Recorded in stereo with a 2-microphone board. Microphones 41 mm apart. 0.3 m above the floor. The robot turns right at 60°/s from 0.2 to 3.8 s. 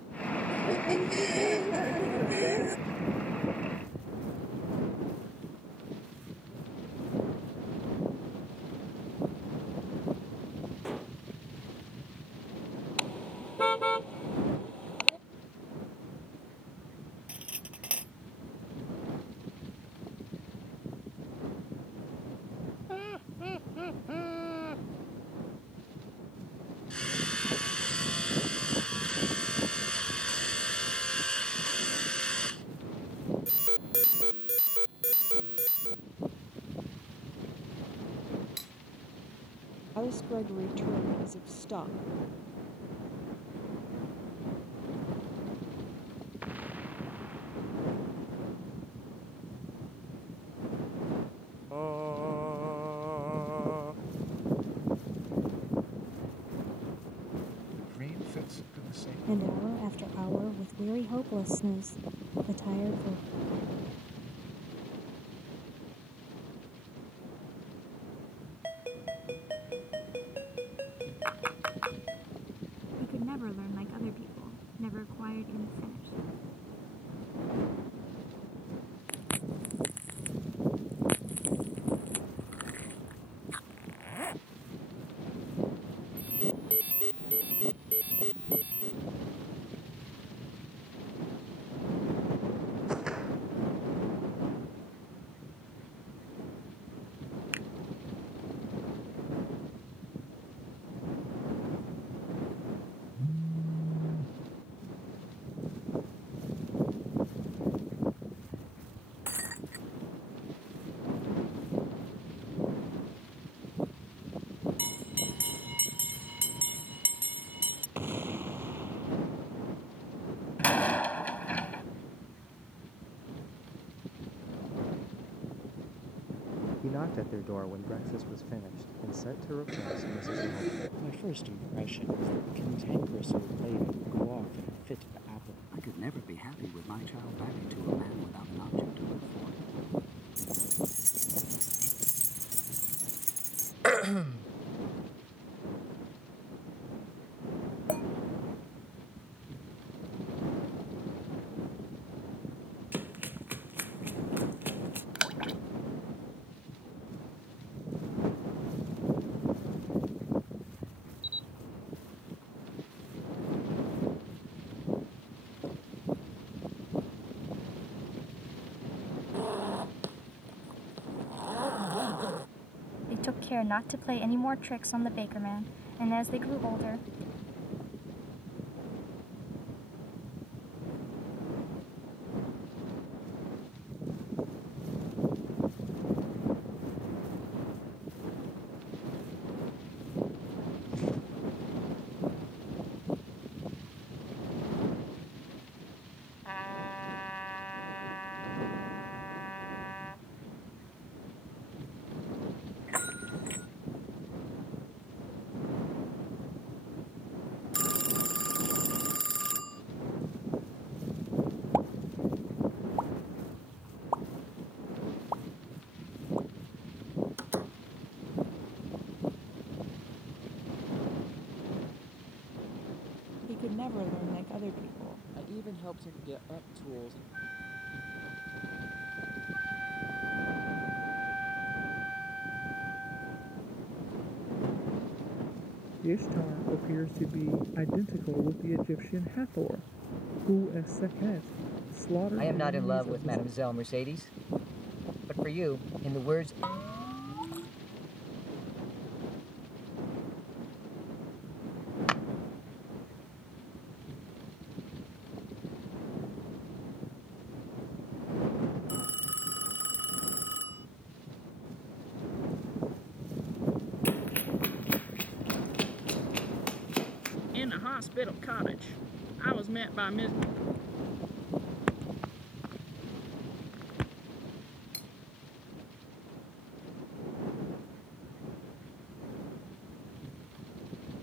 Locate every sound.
0.5 s a squeak: 130° left; by 2.8 s 95° right
10.8 s dishes clattering: centre (ahead or behind)
13.0 s a car horn: 30° left (ahead or behind)
17.3 s cutlery clinking: 35° right (ahead or behind)
22.9 s laughter: 20° left (ahead or behind)
26.9 s hammering: 25° left (ahead or behind)
33.5 s an alarm: 10° right (ahead or behind)
38.6 s cutlery clinking: 5° right (ahead or behind)
40.0 s a woman speaking: 15° left (ahead or behind)
46.4 s an explosion: 45° right (ahead or behind)
51.7 s singing: 70° right (ahead or behind)
57.8 s a man speaking: 5° right (ahead or behind)
59.3 s a woman speaking: 80° right
68.6 s a ringtone: 60° right (ahead or behind)
71.2 s a clap: 50° right (ahead or behind)
73.0 s a woman speaking: 60° right (ahead or behind)
79.1 s chewing: 45° left (ahead or behind)
83.7 s a zipper: 70° left (ahead or behind)
86.2 s an alarm: 45° right (ahead or behind)
92.9 s a whoosh: 20° right (ahead or behind)
97.5 s a finger snap: 65° right (ahead or behind)
103.2 s a phone buzzing: 5° right (ahead or behind)
109.3 s breaking glass: 75° right (ahead or behind)
114.8 s a bell: 55° right (ahead or behind)
118.0 s an explosion: 70° right (ahead or behind)
120.6 s a door slam: 40° left (ahead or behind)
126.8 s a man speaking: 15° left (ahead or behind)
129.7 s a bird: 5° right (ahead or behind)
131.0 s a woman speaking: 20° left (ahead or behind)
135.7 s a man speaking: 50° left (ahead or behind)
140.4 s keys jangling: centre (ahead or behind)
143.8 s throat clearing: 15° right (ahead or behind)
147.9 s a clink: 40° left (ahead or behind)
152.9 s running footsteps: 50° right (ahead or behind); by 155.1 s 60° right (ahead or behind)
155.2 s a splash: 25° right (ahead or behind)
161.2 s a camera shutter: 40° right (ahead or behind)
165.6 s knocking: 85° left
169.3 s a zipper: 60° right (ahead or behind)
173.1 s a woman speaking: 55° left (ahead or behind)
190.9 s a thud: 20° left (ahead or behind)
196.4 s a trumpet: 35° left (ahead or behind)
202.9 s a bell: 60° right (ahead or behind)
207.7 s a phone ringing: 10° left (ahead or behind)
211.7 s a pop: 80° right
217.4 s a door slam: 70° right (ahead or behind)
223.5 s a woman speaking: 55° right (ahead or behind)
225.4 s a woman speaking: 10° left (ahead or behind)
227.3 s a flute: 5° right (ahead or behind)
229.5 s a flute: 20° right (ahead or behind)
236.0 s a woman speaking: 75° left (ahead or behind)
242.4 s a man speaking: 20° left (ahead or behind)
246.6 s a bell: 55° left (ahead or behind)
252.1 s a clap: 25° left (ahead or behind)
258.9 s a phone ringing: 75° right (ahead or behind)
264.1 s running footsteps: 65° left (ahead or behind); by 267.4 s 25° left (ahead or behind)
267.5 s a woman speaking: 25° left (ahead or behind)
270.4 s a thud: 20° right (ahead or behind)
274.9 s cutlery clinking: 45° left (ahead or behind)